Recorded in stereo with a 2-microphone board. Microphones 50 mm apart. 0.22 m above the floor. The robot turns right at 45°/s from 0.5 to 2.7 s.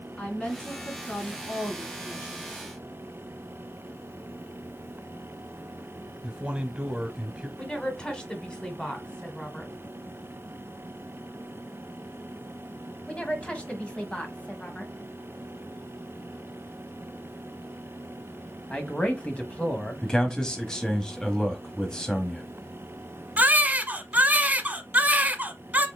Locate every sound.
0.2 s a woman speaking: 25° left, 2 m; by 2.6 s 120° left, 2 m
6.2 s a man speaking: 20° right (ahead or behind), 1.4 m
7.6 s a woman speaking: 20° left (ahead or behind), 1.6 m
13.1 s a woman speaking: 25° left (ahead or behind), 1.2 m
18.7 s a man speaking: 30° left (ahead or behind), 1.0 m
20.0 s a man speaking: 15° left (ahead or behind), 1.0 m
23.4 s a baby crying: 30° right (ahead or behind), 0.8 m